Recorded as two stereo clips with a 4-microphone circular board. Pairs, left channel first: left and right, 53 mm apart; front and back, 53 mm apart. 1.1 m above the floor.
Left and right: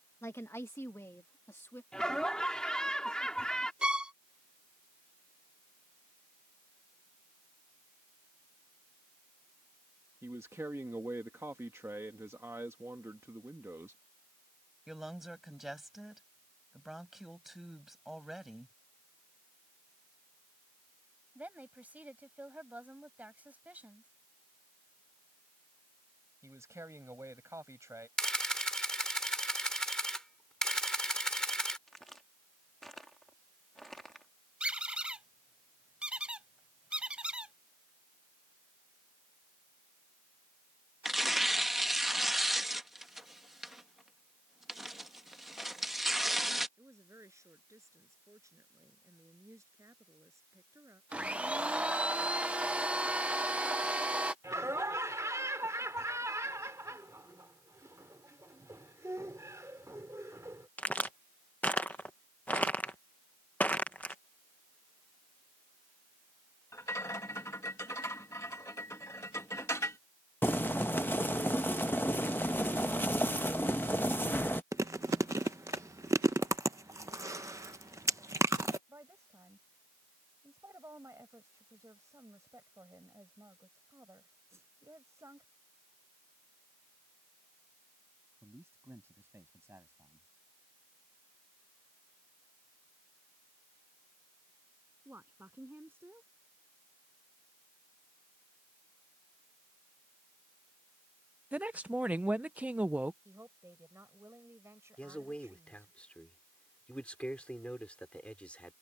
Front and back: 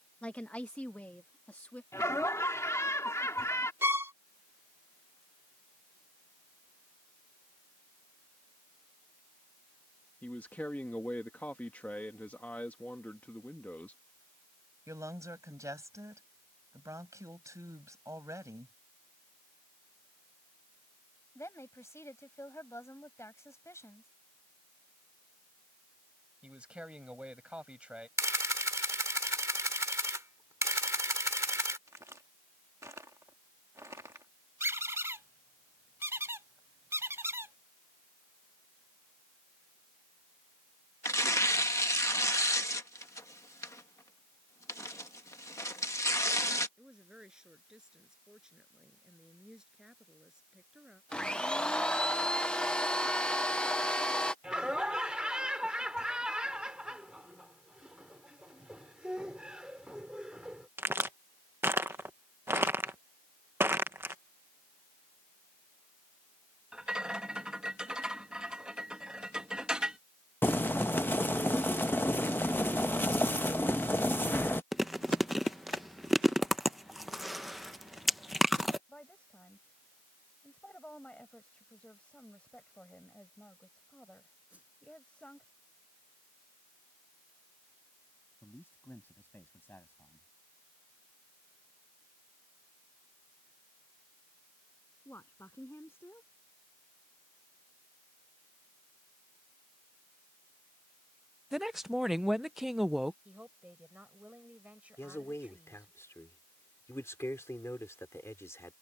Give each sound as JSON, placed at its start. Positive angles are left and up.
{"t": 0.2, "sound": "a woman speaking", "azimuth_deg": 65}
{"t": 1.9, "sound": "laughter", "azimuth_deg": 15}
{"t": 3.8, "sound": "a violin", "azimuth_deg": -155}
{"t": 10.2, "sound": "a man speaking", "azimuth_deg": -60}
{"t": 14.9, "sound": "a woman speaking", "azimuth_deg": -175}
{"t": 21.4, "sound": "a woman speaking", "azimuth_deg": -30}
{"t": 26.4, "sound": "a man speaking", "azimuth_deg": -115}
{"t": 28.2, "sound": "a camera shutter", "azimuth_deg": 170}
{"t": 31.9, "sound": "a crack", "azimuth_deg": 175}
{"t": 34.6, "sound": "a squeak", "azimuth_deg": -155}
{"t": 41.0, "sound": "tearing paper", "azimuth_deg": -5}
{"t": 46.8, "sound": "a woman speaking", "azimuth_deg": -105}
{"t": 51.1, "sound": "a blender", "azimuth_deg": -55}
{"t": 54.4, "sound": "laughter", "azimuth_deg": -110}
{"t": 60.8, "sound": "a crack", "azimuth_deg": 145}
{"t": 66.7, "sound": "a rattle", "azimuth_deg": 105}
{"t": 70.4, "sound": "boiling", "azimuth_deg": 45}
{"t": 74.7, "sound": "chewing", "azimuth_deg": -95}
{"t": 78.9, "sound": "a woman speaking", "azimuth_deg": -70}
{"t": 84.5, "sound": "a whoosh", "azimuth_deg": -120}
{"t": 88.4, "sound": "a man speaking", "azimuth_deg": -50}
{"t": 95.0, "sound": "a woman speaking", "azimuth_deg": -45}
{"t": 101.5, "sound": "a woman speaking", "azimuth_deg": -105}
{"t": 103.2, "sound": "a woman speaking", "azimuth_deg": -120}
{"t": 105.0, "sound": "a man speaking", "azimuth_deg": 25}